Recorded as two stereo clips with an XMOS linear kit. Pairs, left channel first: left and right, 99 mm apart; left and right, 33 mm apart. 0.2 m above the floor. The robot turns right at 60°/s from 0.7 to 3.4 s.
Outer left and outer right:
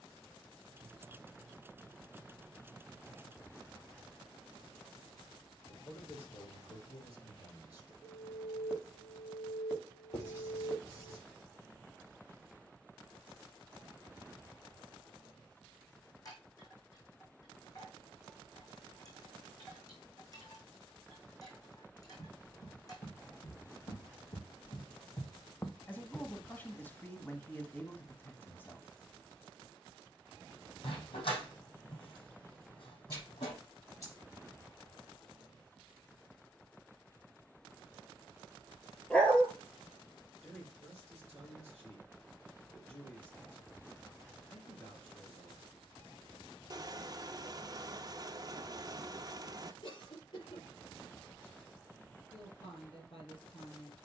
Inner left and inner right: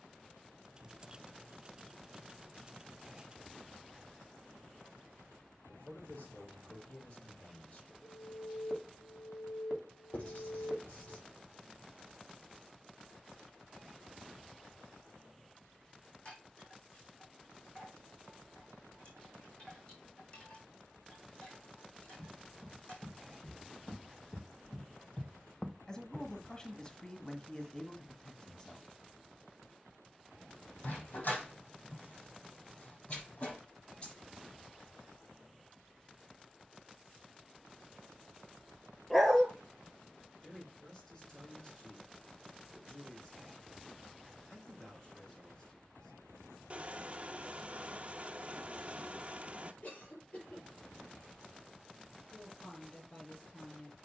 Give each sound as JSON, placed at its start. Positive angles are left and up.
{"t": 5.7, "sound": "a man speaking", "side_deg": 40, "distance_m": 6.5}
{"t": 8.0, "sound": "an alarm", "side_deg": -15, "distance_m": 1.9}
{"t": 10.1, "sound": "writing", "side_deg": 40, "distance_m": 6.5}
{"t": 16.2, "sound": "a chime", "side_deg": 40, "distance_m": 4.0}
{"t": 22.0, "sound": "footsteps", "side_deg": 35, "distance_m": 3.5}
{"t": 25.9, "sound": "a man speaking", "side_deg": 20, "distance_m": 1.3}
{"t": 30.8, "sound": "a dog barking", "side_deg": 60, "distance_m": 4.0}
{"t": 33.1, "sound": "a splash", "side_deg": 35, "distance_m": 5.0}
{"t": 39.1, "sound": "a dog barking", "side_deg": 10, "distance_m": 1.6}
{"t": 40.4, "sound": "a man speaking", "side_deg": 30, "distance_m": 4.5}
{"t": 46.7, "sound": "crushing", "side_deg": -40, "distance_m": 0.7}
{"t": 49.8, "sound": "a cough", "side_deg": 50, "distance_m": 4.5}
{"t": 52.3, "sound": "a woman speaking", "side_deg": 60, "distance_m": 4.0}